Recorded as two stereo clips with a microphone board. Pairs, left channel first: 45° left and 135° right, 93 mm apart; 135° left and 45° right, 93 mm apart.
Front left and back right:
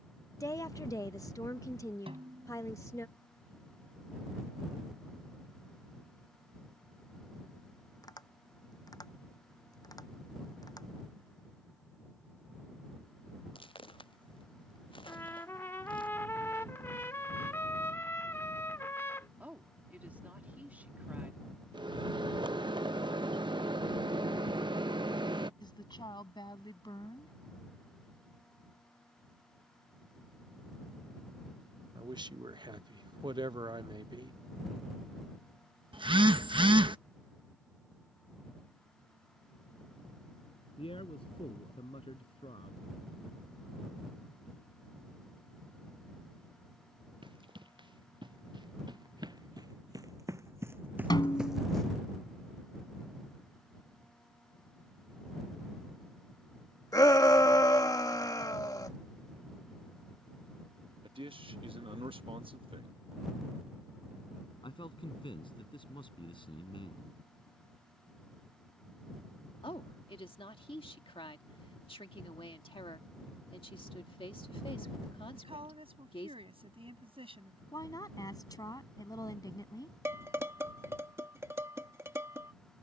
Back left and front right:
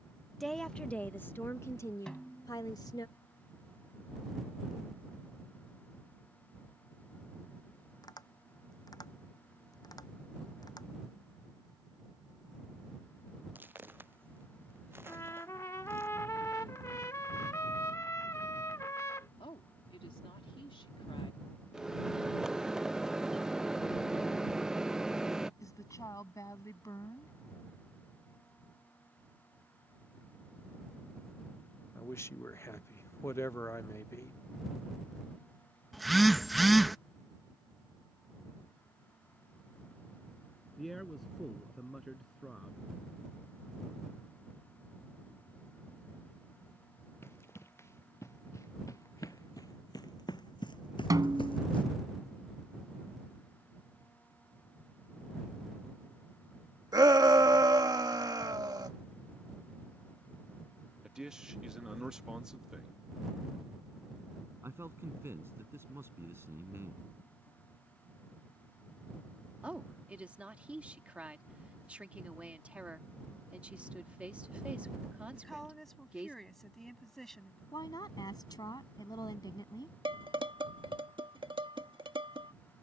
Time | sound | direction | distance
0.4 | a woman speaking | 50° left | ?
2.1 | a snare drum | 140° right | ?
8.0 | tapping | 90° left | ?
13.6 | footsteps | 25° left | ?
15.1 | a trumpet | 95° left | ?
19.4 | a woman speaking | 155° left | ?
21.7 | a microwave | 125° right | ?
25.6 | a woman speaking | 80° left | ?
31.9 | a man speaking | 165° right | ?
35.9 | a phone buzzing | 135° right | ?
40.8 | a man speaking | 50° left | ?
47.2 | running footsteps | 160° right | ?
51.1 | a snare drum | 5° left | ?
56.9 | a shout | straight ahead | ?
61.0 | a man speaking | 125° right | ?
64.6 | a man speaking | 20° left | ?
69.6 | a woman speaking | 30° left | ?
75.3 | a woman speaking | 135° right | ?
77.7 | a woman speaking | 90° left | ?
80.0 | dishes clattering | 75° right | ?